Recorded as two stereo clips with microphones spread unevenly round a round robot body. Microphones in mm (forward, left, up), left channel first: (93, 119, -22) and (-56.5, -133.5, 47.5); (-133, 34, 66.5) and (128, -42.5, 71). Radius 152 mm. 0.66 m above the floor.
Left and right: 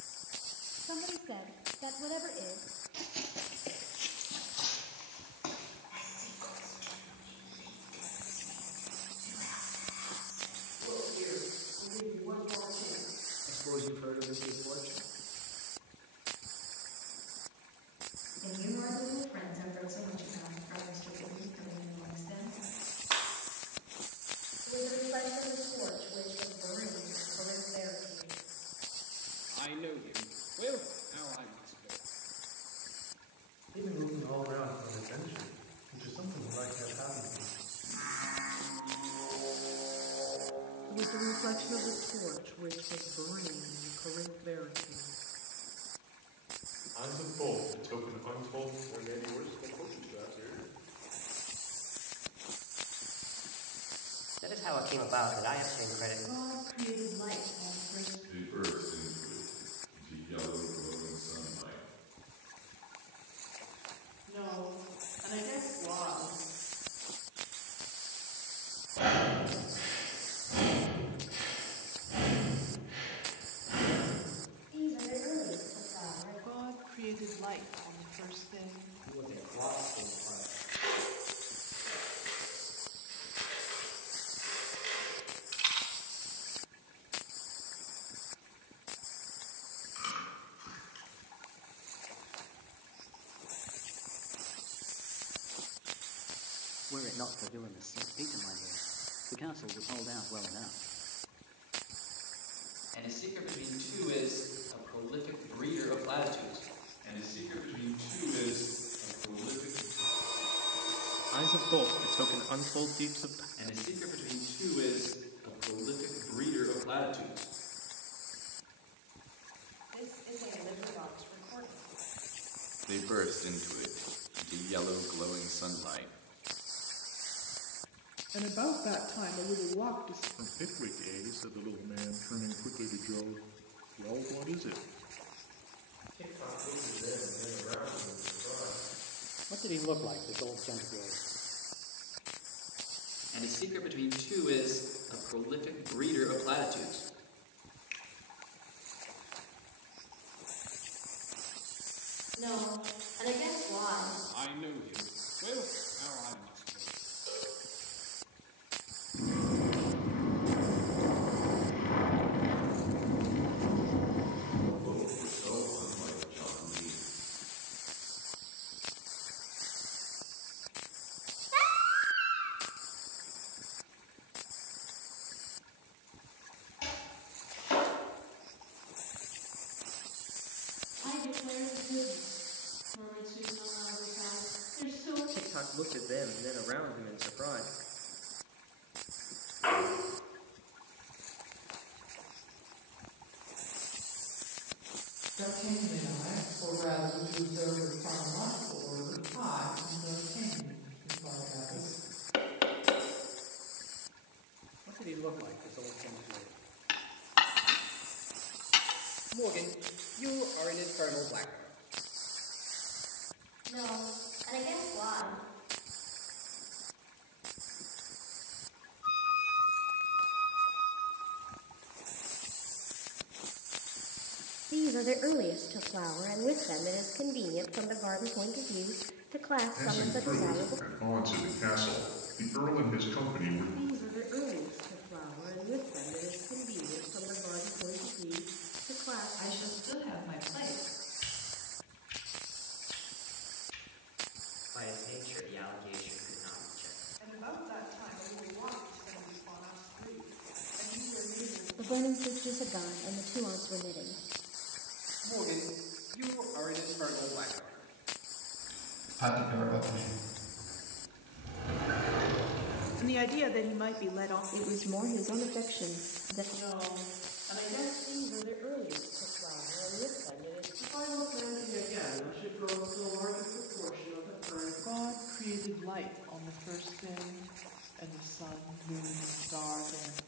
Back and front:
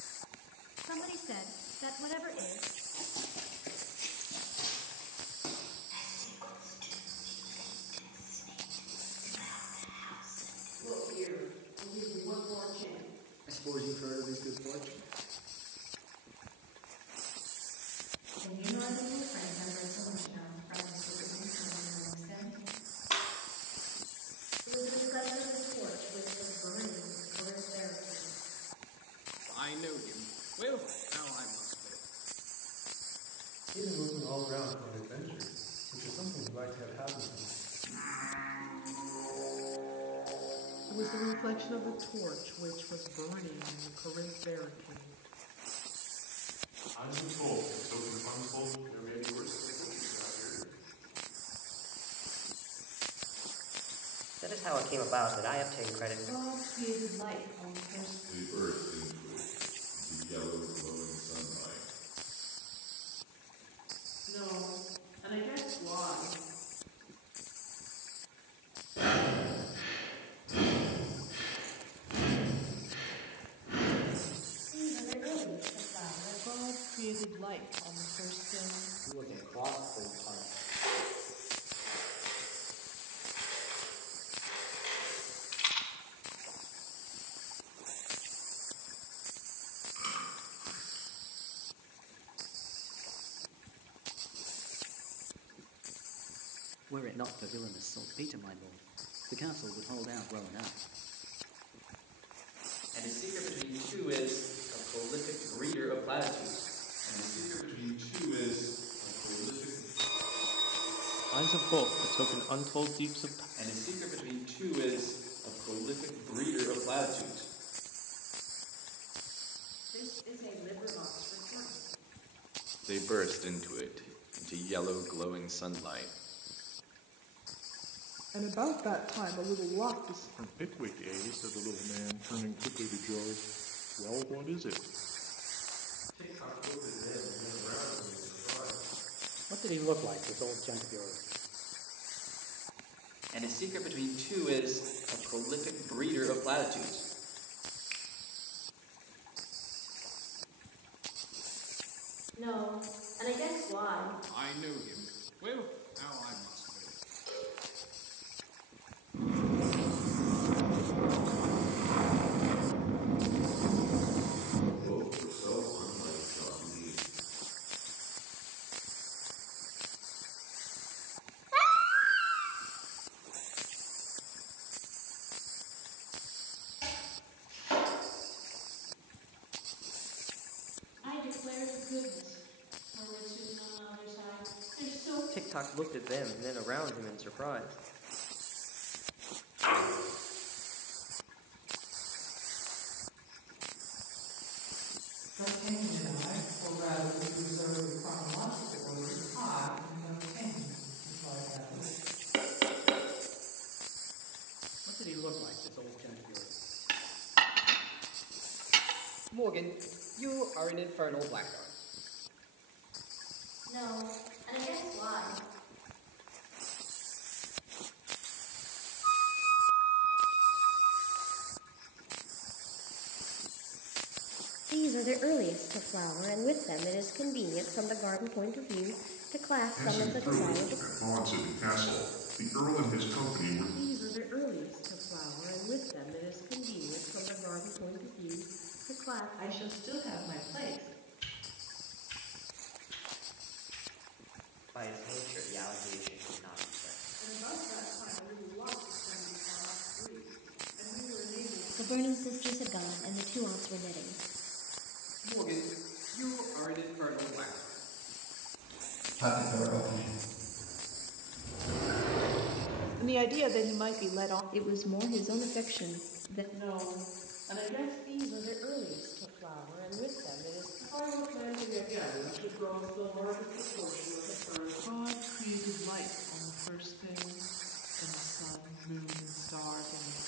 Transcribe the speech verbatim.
Somebody said that whatever is, look here, I'll give you one more chance. I suppose you've heard of this good fortune. And you know the little friends I've heard so much about from this book of recently amongst them. It was a reflection of this torch with the burning proliferity. I know you. Well, now I must go. He's been looking all around for an adventure, which is something that might have happened to him. It was the reflection of the torch which was burning in the Corinth Barricade. I've been told that token of untold there may be worse than torches out here. That is how it came about that I obtained credit. God created light on the first. The earth into it, into yellow glowing sunlight. No, and I guess why. Created light on the first day. He was a colossal part. Were it not for villainous Saint Peter, my lord, the castle would hold out well enough. And his secret between you two is a prolific breeder of platitudes. And the secret between you two is a prolific... Eyes of both betoken untold deeps of... And the secret between you two is a prolific breeder of platitudes. This is a LibriVox recording. They burst into it, into yellow glowing sunlight. And about that time a little lock dis- From Pickwick, eh? Said the little man, turning quickly to George. Well, what is it? Tick-Tock looked at them and then around him in surprise. What did he look like, this old gent of yours? And his secret between you two is a prolific breeder of platitudes. No, and I guess why. I know him. Well, now I must go. Both were so unlike John Dee. I declare to goodness, murmured Susan on the other side. There's so... Tick-Tock looked at them and then around him in surprise. D'Artagnan and I, or rather, to observe the chronological order, I am D'Artagnan, replied Athos. What did he look like, this old gent of yours? Morgan, you are an infernal blackguard. No, and I guess why. These are the earliest to flower, and with them it is convenient from the garden point of view to class some of the desirable... At once in the castle, the Earl and his company were... These are the earliest to flower, and with them it is convenient from the garden point of view to class... I shall still have my place. By its nature, the allegation could not be checked. And about that time a little lock descended upon us three, and we were enabled... The Burnham sisters had gone, and the two aunts were knitting. Morgan, you are an infernal blackguard. Had the door opening. And the idea that he might be led on... It was more his own affection that... No, and I guess these are the earliest to flower, and with them it is... If I were planting again, we should grow a still larger proportion of the fern. God created light on the first day, and the sun, moon, and stars, and...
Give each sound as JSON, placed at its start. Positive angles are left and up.
{"t": 0.9, "sound": "a woman speaking", "azimuth_deg": 155, "distance_m": 0.7}
{"t": 2.9, "sound": "running footsteps", "azimuth_deg": -110, "distance_m": 0.9}
{"t": 5.9, "sound": "whispering", "azimuth_deg": 140, "distance_m": 4.5}
{"t": 10.8, "sound": "a woman speaking", "azimuth_deg": -140, "distance_m": 5.5}
{"t": 13.5, "sound": "a man speaking", "azimuth_deg": -90, "distance_m": 1.9}
{"t": 18.4, "sound": "a woman speaking", "azimuth_deg": 120, "distance_m": 5.0}
{"t": 23.1, "sound": "a clap", "azimuth_deg": -130, "distance_m": 1.4}
{"t": 24.7, "sound": "a woman speaking", "azimuth_deg": -145, "distance_m": 3.0}
{"t": 29.5, "sound": "a man speaking", "azimuth_deg": 165, "distance_m": 0.8}
{"t": 33.7, "sound": "a man speaking", "azimuth_deg": -115, "distance_m": 2.5}
{"t": 37.8, "sound": "singing", "azimuth_deg": -135, "distance_m": 2.5}
{"t": 40.9, "sound": "a woman speaking", "azimuth_deg": -175, "distance_m": 0.8}
{"t": 47.0, "sound": "a man speaking", "azimuth_deg": 165, "distance_m": 2.5}
{"t": 48.9, "sound": "a man speaking", "azimuth_deg": 130, "distance_m": 2.0}
{"t": 54.4, "sound": "a man speaking", "azimuth_deg": -105, "distance_m": 1.3}
{"t": 56.2, "sound": "a woman speaking", "azimuth_deg": -105, "distance_m": 4.5}
{"t": 58.3, "sound": "a man speaking", "azimuth_deg": -130, "distance_m": 4.0}
{"t": 64.3, "sound": "a woman speaking", "azimuth_deg": -155, "distance_m": 2.0}
{"t": 69.0, "sound": "breathing", "azimuth_deg": -145, "distance_m": 2.5}
{"t": 74.7, "sound": "a woman speaking", "azimuth_deg": 80, "distance_m": 4.5}
{"t": 76.4, "sound": "a woman speaking", "azimuth_deg": -85, "distance_m": 0.9}
{"t": 79.1, "sound": "a man speaking", "azimuth_deg": 95, "distance_m": 2.0}
{"t": 80.5, "sound": "cutlery clinking", "azimuth_deg": 180, "distance_m": 3.5}
{"t": 85.5, "sound": "a rattle", "azimuth_deg": -170, "distance_m": 1.0}
{"t": 90.0, "sound": "chewing", "azimuth_deg": 105, "distance_m": 2.5}
{"t": 96.9, "sound": "a man speaking", "azimuth_deg": 0, "distance_m": 0.5}
{"t": 102.9, "sound": "a man speaking", "azimuth_deg": 80, "distance_m": 2.5}
{"t": 107.0, "sound": "a man speaking", "azimuth_deg": 115, "distance_m": 2.5}
{"t": 110.0, "sound": "a violin", "azimuth_deg": 140, "distance_m": 5.5}
{"t": 111.3, "sound": "a man speaking", "azimuth_deg": -150, "distance_m": 0.5}
{"t": 113.6, "sound": "a man speaking", "azimuth_deg": 70, "distance_m": 1.2}
{"t": 119.9, "sound": "a woman speaking", "azimuth_deg": -145, "distance_m": 1.8}
{"t": 122.9, "sound": "a man speaking", "azimuth_deg": -110, "distance_m": 0.8}
{"t": 128.3, "sound": "a woman speaking", "azimuth_deg": 55, "distance_m": 0.6}
{"t": 130.4, "sound": "a man speaking", "azimuth_deg": -110, "distance_m": 0.6}
{"t": 136.1, "sound": "a man speaking", "azimuth_deg": 125, "distance_m": 3.0}
{"t": 139.5, "sound": "a man speaking", "azimuth_deg": 45, "distance_m": 0.6}
{"t": 143.3, "sound": "a man speaking", "azimuth_deg": 70, "distance_m": 1.1}
{"t": 147.9, "sound": "a finger snap", "azimuth_deg": 75, "distance_m": 0.9}
{"t": 152.4, "sound": "a woman speaking", "azimuth_deg": -115, "distance_m": 2.5}
{"t": 154.3, "sound": "a man speaking", "azimuth_deg": -45, "distance_m": 1.0}
{"t": 157.3, "sound": "a cowbell", "azimuth_deg": -150, "distance_m": 2.5}
{"t": 159.1, "sound": "snoring", "azimuth_deg": 40, "distance_m": 1.4}
{"t": 164.8, "sound": "a man speaking", "azimuth_deg": 110, "distance_m": 2.5}
{"t": 171.5, "sound": "a baby crying", "azimuth_deg": -105, "distance_m": 1.4}
{"t": 176.8, "sound": "chopping", "azimuth_deg": 120, "distance_m": 6.5}
{"t": 181.0, "sound": "a woman speaking", "azimuth_deg": 145, "distance_m": 5.5}
{"t": 185.3, "sound": "a man speaking", "azimuth_deg": -115, "distance_m": 0.6}
{"t": 189.6, "sound": "a clunk", "azimuth_deg": 140, "distance_m": 0.8}
{"t": 195.4, "sound": "a woman speaking", "azimuth_deg": -175, "distance_m": 3.5}
{"t": 202.3, "sound": "knocking", "azimuth_deg": 30, "distance_m": 0.9}
{"t": 204.9, "sound": "a man speaking", "azimuth_deg": 175, "distance_m": 1.1}
{"t": 206.9, "sound": "dishes clattering", "azimuth_deg": 45, "distance_m": 0.6}
{"t": 209.3, "sound": "a man speaking", "azimuth_deg": 40, "distance_m": 0.9}
{"t": 213.7, "sound": "a woman speaking", "azimuth_deg": -145, "distance_m": 4.0}
{"t": 219.0, "sound": "a flute", "azimuth_deg": 90, "distance_m": 2.0}
{"t": 224.7, "sound": "a woman speaking", "azimuth_deg": 175, "distance_m": 0.6}
{"t": 229.8, "sound": "a man speaking", "azimuth_deg": 120, "distance_m": 2.0}
{"t": 233.8, "sound": "a woman speaking", "azimuth_deg": -170, "distance_m": 0.9}
{"t": 239.4, "sound": "a woman speaking", "azimuth_deg": 65, "distance_m": 3.0}
{"t": 241.2, "sound": "a whoosh", "azimuth_deg": 120, "distance_m": 2.0}
{"t": 244.7, "sound": "a man speaking", "azimuth_deg": 85, "distance_m": 2.0}
{"t": 247.2, "sound": "a woman speaking", "azimuth_deg": -140, "distance_m": 3.0}
{"t": 251.8, "sound": "a woman speaking", "azimuth_deg": 145, "distance_m": 0.8}
{"t": 255.2, "sound": "a man speaking", "azimuth_deg": -170, "distance_m": 1.7}
{"t": 258.6, "sound": "a sliding door", "azimuth_deg": -120, "distance_m": 2.0}
{"t": 263.0, "sound": "a woman speaking", "azimuth_deg": 50, "distance_m": 0.7}
{"t": 264.5, "sound": "a woman speaking", "azimuth_deg": 140, "distance_m": 0.9}
{"t": 266.5, "sound": "a woman speaking", "azimuth_deg": 55, "distance_m": 1.4}
{"t": 268.1, "sound": "a woman speaking", "azimuth_deg": -40, "distance_m": 1.1}
{"t": 270.8, "sound": "a woman speaking", "azimuth_deg": 180, "distance_m": 5.5}
{"t": 274.8, "sound": "a woman speaking", "azimuth_deg": 145, "distance_m": 1.3}